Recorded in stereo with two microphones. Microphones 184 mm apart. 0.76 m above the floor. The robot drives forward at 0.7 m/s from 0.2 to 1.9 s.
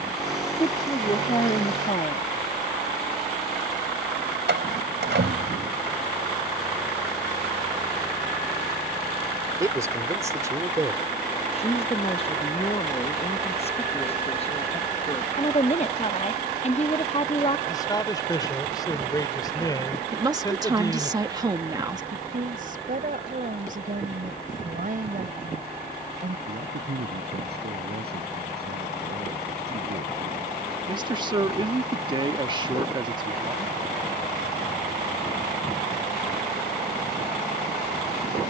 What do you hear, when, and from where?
0.6 s a woman speaking: 25° left (ahead or behind); by 2.3 s 40° left (ahead or behind)
4.5 s a door slam: 80° right
9.6 s a man speaking: 15° right (ahead or behind)
11.5 s a woman speaking: 35° left (ahead or behind)
15.4 s a woman speaking: 40° left (ahead or behind)
17.7 s a man speaking: 20° left (ahead or behind)
20.1 s a woman speaking: 20° right (ahead or behind)
22.1 s a woman speaking: 50° right (ahead or behind)
26.5 s a man speaking: 65° right (ahead or behind)
30.9 s a man speaking: 25° right (ahead or behind)